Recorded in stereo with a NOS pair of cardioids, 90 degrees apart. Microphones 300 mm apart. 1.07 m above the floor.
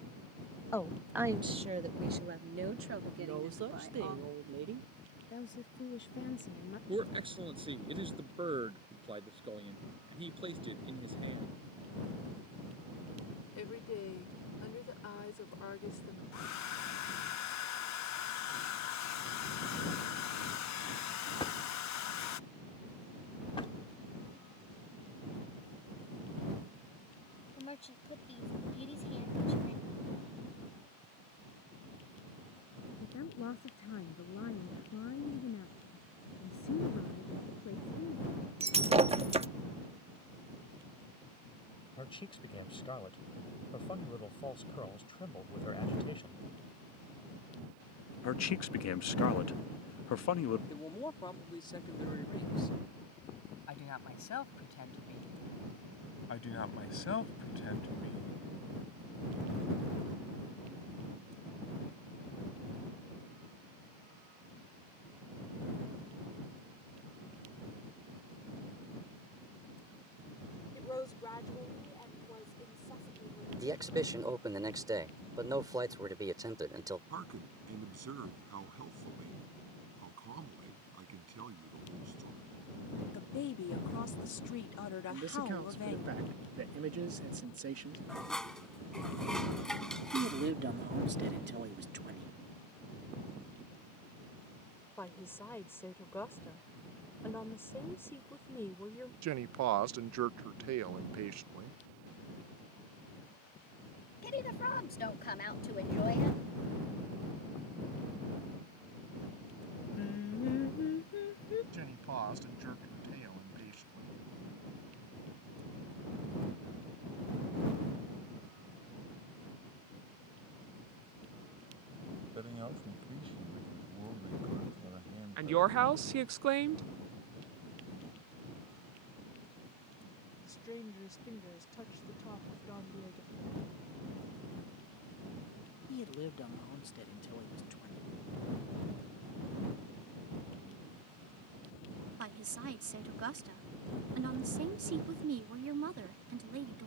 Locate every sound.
0.7 s a woman speaking: 10° left; by 4.2 s 55° right
3.2 s a woman speaking: 65° right
5.2 s a woman speaking: 35° left
6.9 s a man speaking: 15° right
13.6 s a woman speaking: 55° left
16.3 s a hair dryer: 60° left
21.4 s a drawer: 15° left
27.6 s a woman speaking: 20° left
33.0 s a woman speaking: 55° left
38.6 s breaking glass: 20° right
42.0 s a man speaking: 15° left
48.2 s a man speaking: 55° left
50.7 s a man speaking: 15° left
53.7 s a man speaking: 65° left
56.3 s a man speaking: 45° left
70.8 s a woman speaking: 10° left
73.6 s a man speaking: 10° right
77.1 s a man speaking: 50° right
83.1 s a woman speaking: 70° left
85.1 s a man speaking: 50° right
88.1 s dishes clattering: straight ahead
90.1 s a man speaking: 35° right
95.0 s a woman speaking: 5° left
99.2 s a man speaking: 60° right
104.2 s a woman speaking: 30° left
110.0 s singing: 55° left
111.7 s a man speaking: 55° right
122.3 s a man speaking: 15° right
125.4 s a woman speaking: 60° right
130.4 s a woman speaking: 10° left
135.9 s a man speaking: 55° left
142.2 s a woman speaking: 50° right